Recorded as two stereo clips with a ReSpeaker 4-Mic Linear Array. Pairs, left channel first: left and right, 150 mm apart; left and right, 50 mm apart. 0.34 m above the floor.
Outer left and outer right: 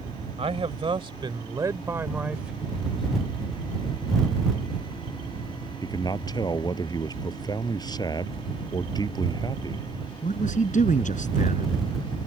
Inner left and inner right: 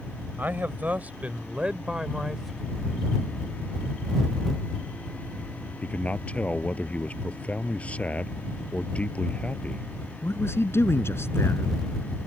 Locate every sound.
0.4 s a man speaking: 40° right (ahead or behind); by 3.1 s 5° left (ahead or behind)
5.8 s a man speaking: 30° left (ahead or behind)
10.2 s a man speaking: 60° left (ahead or behind)